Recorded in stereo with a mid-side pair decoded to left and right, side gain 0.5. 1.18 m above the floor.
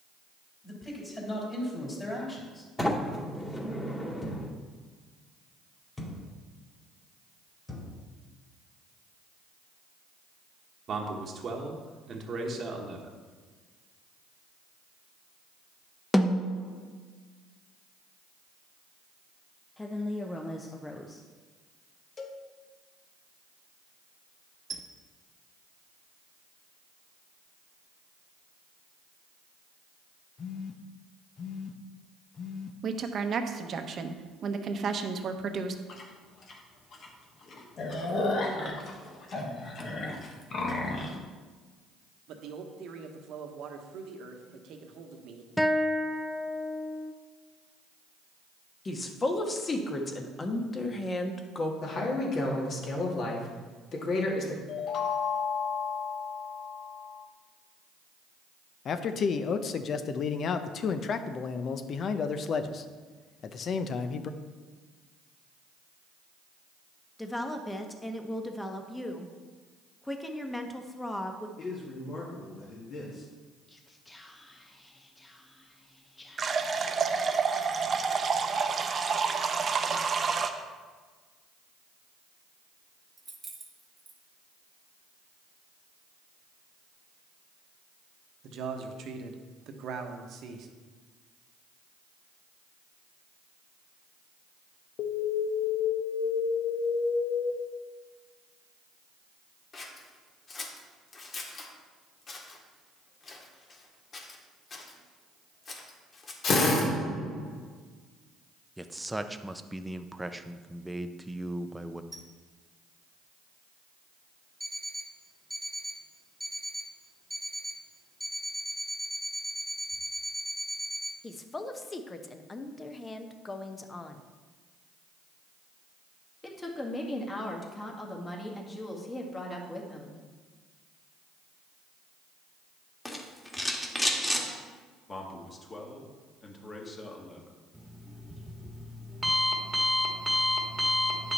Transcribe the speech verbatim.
The pickets had not influenced their actions. Blanca was twelve and Teresa eleven. Heavenly aromas arose. We took our next objection when the confessions were produced. But the old theory of the flow of water through the earth had taken hold of me. He's full of secrets and underhand go. The higher we go in the scale of life, the greater is the... After tea, Oates suggested leading out the two intractable animals behind other sledges. At the same time, he... Develop it, and it will develop you. Quicken your mental throb with... It is remarkable that in this... The jaws retreated, the growling ceased. Yet such must be the impression conveyed to you by what... He's full of secrets and underhand goings-on. It took him maybe an hour to count all the money and jewels he had brought up with him. Blanca was twelve and Teresa eleven.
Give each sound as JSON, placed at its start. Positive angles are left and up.
{"t": 0.6, "sound": "a man speaking", "azimuth_deg": 25, "distance_m": 3.5}
{"t": 2.8, "sound": "a sliding door", "azimuth_deg": 20, "distance_m": 2.0}
{"t": 4.2, "sound": "a thud", "azimuth_deg": 20, "distance_m": 2.5}
{"t": 10.9, "sound": "a man speaking", "azimuth_deg": -50, "distance_m": 1.2}
{"t": 16.1, "sound": "a snare drum", "azimuth_deg": 15, "distance_m": 1.2}
{"t": 19.8, "sound": "a woman speaking", "azimuth_deg": 20, "distance_m": 0.8}
{"t": 22.2, "sound": "a cowbell", "azimuth_deg": 40, "distance_m": 1.1}
{"t": 24.7, "sound": "a squeak", "azimuth_deg": -40, "distance_m": 1.0}
{"t": 30.4, "sound": "a phone buzzing", "azimuth_deg": 40, "distance_m": 0.7}
{"t": 32.8, "sound": "a woman speaking", "azimuth_deg": -50, "distance_m": 0.9}
{"t": 35.9, "sound": "chewing", "azimuth_deg": 50, "distance_m": 1.4}
{"t": 42.3, "sound": "a man speaking", "azimuth_deg": -70, "distance_m": 1.2}
{"t": 45.6, "sound": "a guitar", "azimuth_deg": 5, "distance_m": 0.6}
{"t": 48.9, "sound": "a woman speaking", "azimuth_deg": 30, "distance_m": 1.4}
{"t": 51.8, "sound": "a man speaking", "azimuth_deg": 55, "distance_m": 2.5}
{"t": 54.7, "sound": "a chime", "azimuth_deg": 60, "distance_m": 0.5}
{"t": 58.9, "sound": "a man speaking", "azimuth_deg": 50, "distance_m": 0.7}
{"t": 67.2, "sound": "a woman speaking", "azimuth_deg": 10, "distance_m": 1.2}
{"t": 71.6, "sound": "a man speaking", "azimuth_deg": 50, "distance_m": 2.5}
{"t": 73.7, "sound": "whispering", "azimuth_deg": 15, "distance_m": 0.6}
{"t": 76.4, "sound": "a running tap", "azimuth_deg": -40, "distance_m": 0.7}
{"t": 83.2, "sound": "keys jangling", "azimuth_deg": -30, "distance_m": 1.5}
{"t": 88.4, "sound": "a man speaking", "azimuth_deg": -65, "distance_m": 1.1}
{"t": 95.0, "sound": "an alarm", "azimuth_deg": 65, "distance_m": 0.9}
{"t": 99.7, "sound": "scissors", "azimuth_deg": 40, "distance_m": 1.7}
{"t": 106.4, "sound": "a drill", "azimuth_deg": 60, "distance_m": 2.5}
{"t": 108.8, "sound": "a man speaking", "azimuth_deg": -10, "distance_m": 0.6}
{"t": 112.1, "sound": "a squeak", "azimuth_deg": 5, "distance_m": 1.3}
{"t": 114.6, "sound": "an alarm clock", "azimuth_deg": 0, "distance_m": 1.5}
{"t": 121.2, "sound": "a woman speaking", "azimuth_deg": 25, "distance_m": 0.9}
{"t": 126.4, "sound": "a woman speaking", "azimuth_deg": 25, "distance_m": 1.9}
{"t": 133.1, "sound": "a rattle", "azimuth_deg": 10, "distance_m": 1.7}
{"t": 135.1, "sound": "a man speaking", "azimuth_deg": 30, "distance_m": 1.8}
{"t": 137.7, "sound": "an alarm clock", "azimuth_deg": -5, "distance_m": 1.6}